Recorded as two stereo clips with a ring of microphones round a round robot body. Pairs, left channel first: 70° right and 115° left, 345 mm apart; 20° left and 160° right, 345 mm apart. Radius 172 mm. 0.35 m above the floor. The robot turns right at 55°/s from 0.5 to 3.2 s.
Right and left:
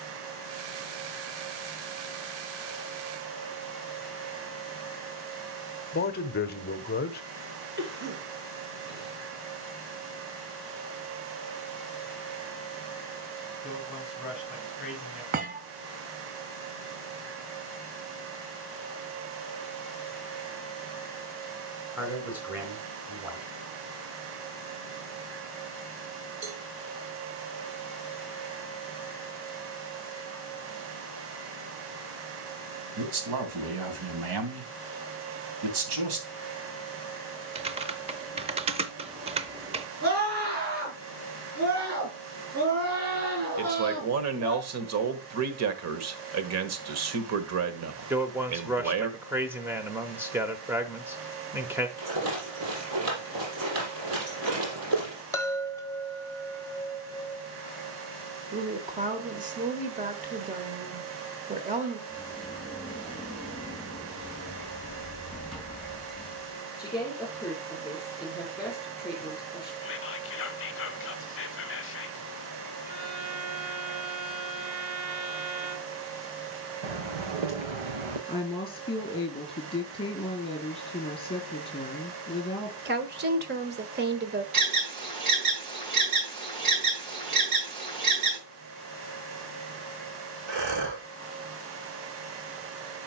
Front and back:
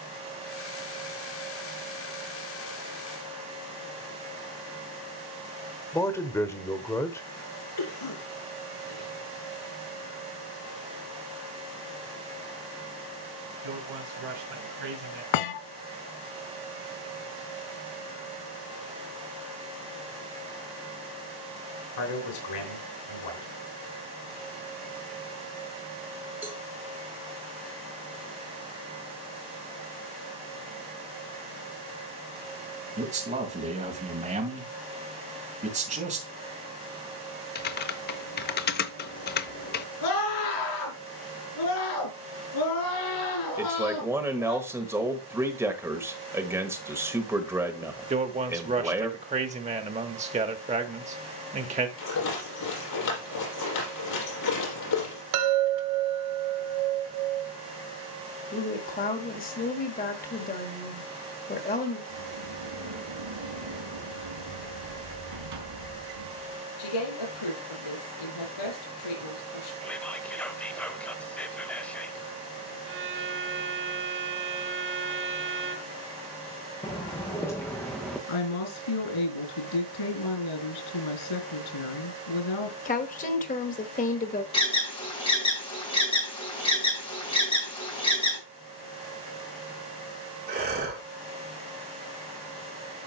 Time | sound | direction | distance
5.9 | a man speaking | 50° right | 0.9 m
7.8 | a cough | 50° left | 4.5 m
13.6 | a man speaking | 160° right | 3.5 m
15.3 | a thud | 45° left | 0.6 m
22.0 | a man speaking | 30° left | 3.5 m
26.4 | a cowbell | 115° left | 3.5 m
33.0 | a man speaking | 135° left | 2.5 m
37.5 | typing on a keyboard | 55° left | 0.6 m
40.0 | a scream | 50° left | 6 m
43.6 | a man speaking | 125° left | 1.2 m
48.1 | a man speaking | 175° right | 0.9 m
52.0 | a rattle | 60° left | 5 m
55.3 | a chime | 150° right | 1.3 m
58.5 | a woman speaking | 65° left | 1.5 m
62.1 | a sliding door | 160° right | 4 m
66.8 | a woman speaking | 15° left | 6 m
69.8 | whispering | 60° right | 0.9 m
72.8 | a violin | 145° left | 3 m
76.8 | footsteps | 100° left | 3 m
78.3 | a woman speaking | 10° left | 3 m
82.8 | a woman speaking | 75° left | 1.1 m
84.5 | an alarm | 95° left | 3.5 m
90.5 | breathing | 140° left | 4 m